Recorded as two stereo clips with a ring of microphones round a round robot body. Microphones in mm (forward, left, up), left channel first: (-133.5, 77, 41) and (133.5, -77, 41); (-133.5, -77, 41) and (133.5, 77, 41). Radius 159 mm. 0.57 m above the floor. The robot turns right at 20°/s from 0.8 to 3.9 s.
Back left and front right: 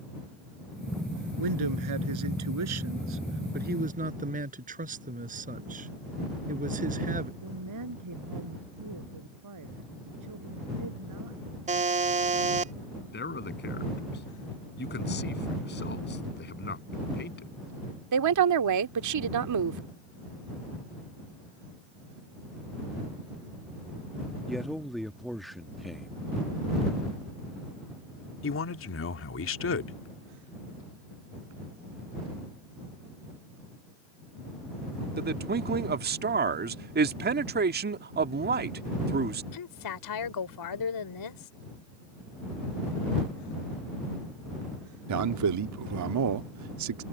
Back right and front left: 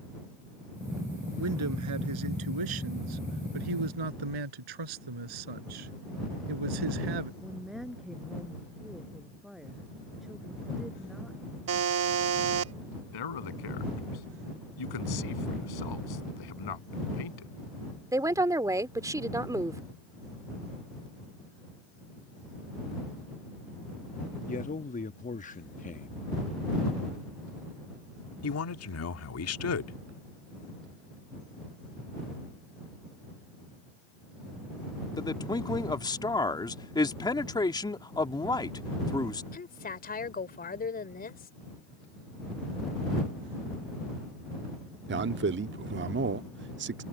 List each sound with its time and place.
1.4 s a man speaking: 15° right; by 7.3 s 35° left
7.4 s a woman speaking: 60° right
11.7 s a buzzer: 30° left
13.1 s a man speaking: 150° right
18.1 s a woman speaking: 50° right
24.5 s a man speaking: 120° right
28.4 s a man speaking: 175° right
35.2 s a man speaking: 75° right
39.5 s a woman speaking: 150° left
45.1 s a man speaking: 20° right